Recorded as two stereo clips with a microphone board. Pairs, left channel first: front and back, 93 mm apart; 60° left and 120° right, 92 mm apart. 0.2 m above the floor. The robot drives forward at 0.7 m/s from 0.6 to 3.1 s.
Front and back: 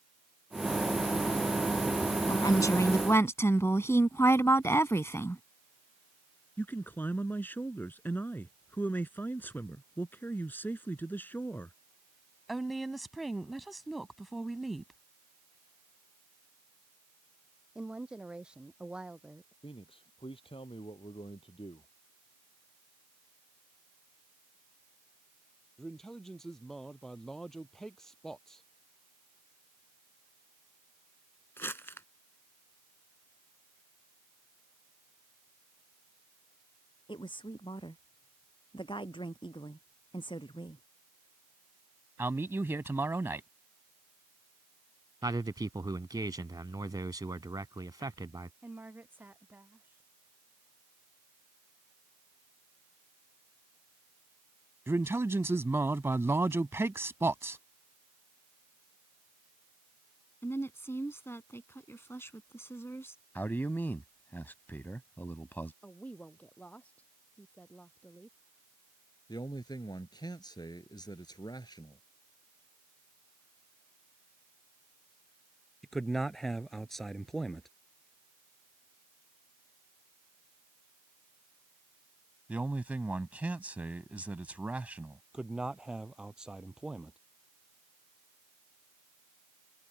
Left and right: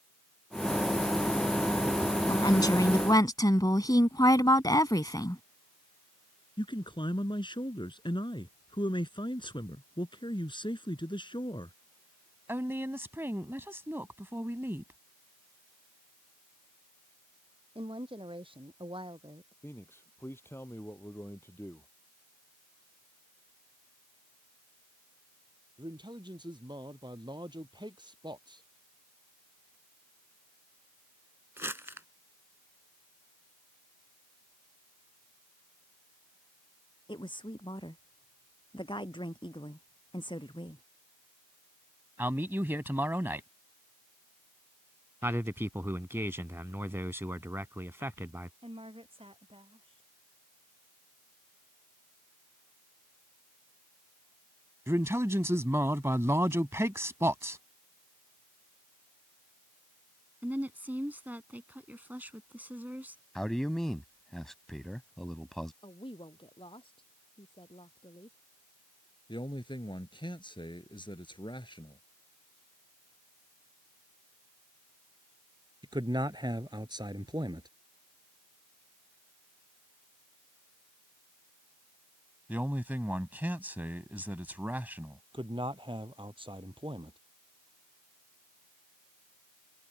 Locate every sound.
2.3 s a woman speaking: 30° left; by 5.4 s 45° left
6.6 s a man speaking: 65° left
12.5 s a woman speaking: 90° right
17.8 s a woman speaking: 100° right
19.6 s a man speaking: 5° right
25.8 s a man speaking: 85° right
31.6 s crumpling: 60° right
37.1 s a woman speaking: 30° left
42.2 s a man speaking: 155° right
45.2 s a man speaking: 170° right
48.6 s a woman speaking: 110° right
54.9 s a man speaking: 145° right
60.4 s a woman speaking: 55° right
63.4 s a man speaking: 20° right
65.8 s a woman speaking: 75° left
69.3 s a man speaking: 35° left
75.8 s a man speaking: 85° right
82.5 s a man speaking: 140° right
85.3 s a man speaking: 100° right